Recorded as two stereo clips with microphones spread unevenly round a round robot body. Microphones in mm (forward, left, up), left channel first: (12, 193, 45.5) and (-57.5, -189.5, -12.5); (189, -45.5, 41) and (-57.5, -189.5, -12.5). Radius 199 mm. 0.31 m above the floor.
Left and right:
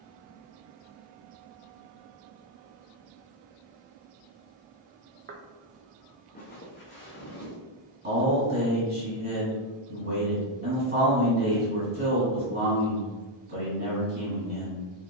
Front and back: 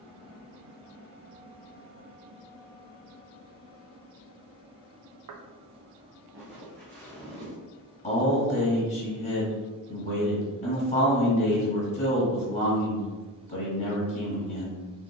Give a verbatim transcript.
All day she hid and waited, and the following days were filled with longing, but he never came again.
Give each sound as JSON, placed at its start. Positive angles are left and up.
{"t": 5.3, "sound": "footsteps", "azimuth_deg": -170, "distance_m": 0.5}
{"t": 8.0, "sound": "a man speaking", "azimuth_deg": -35, "distance_m": 1.6}